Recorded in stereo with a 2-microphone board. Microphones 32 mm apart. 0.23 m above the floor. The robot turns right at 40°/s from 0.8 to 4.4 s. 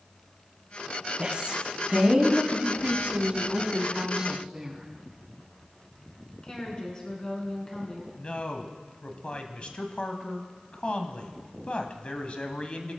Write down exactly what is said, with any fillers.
Yes. They look different to the open cars up there. Carriages were going and coming. No, replied mister Parker calmly, but there is every indication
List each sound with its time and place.
1.2 s a woman speaking: 75° right, 2 m; by 2.4 s 25° right, 2 m
2.5 s a woman speaking: 100° right, 1.9 m; by 4.9 s 25° right, 1.9 m
6.4 s a woman speaking: 20° left (ahead or behind), 3 m
8.2 s a man speaking: 35° left (ahead or behind), 1.1 m